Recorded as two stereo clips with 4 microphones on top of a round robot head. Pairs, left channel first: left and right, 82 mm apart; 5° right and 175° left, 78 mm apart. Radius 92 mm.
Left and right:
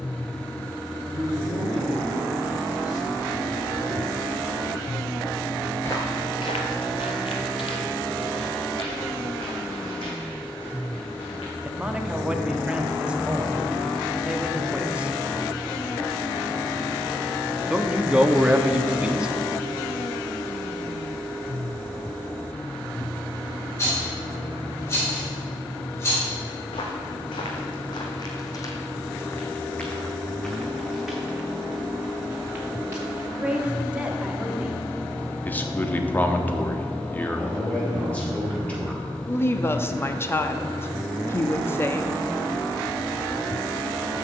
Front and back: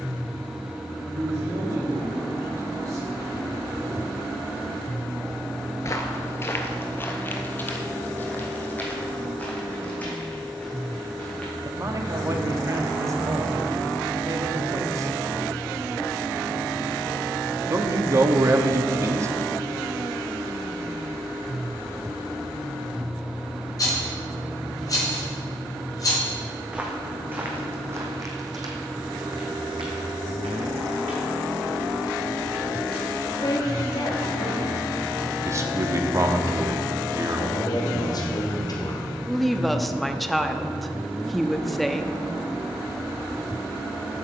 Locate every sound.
1.1 s a man speaking: 125° left, 3.5 m; by 4.0 s 135° left, 5.5 m
5.8 s footsteps: 20° left, 0.6 m; by 11.5 s 65° left, 3 m
11.7 s a man speaking: 165° right, 1.1 m
17.7 s a man speaking: 160° right, 0.9 m
23.8 s a rattle: 30° left, 3.5 m
26.6 s footsteps: 100° left, 1.9 m; by 33.3 s 155° right, 3 m
33.4 s a woman speaking: 15° right, 1.2 m
35.5 s a man speaking: 150° left, 1.3 m
37.4 s a man speaking: 15° left, 2.5 m
39.2 s a woman speaking: 80° left, 0.9 m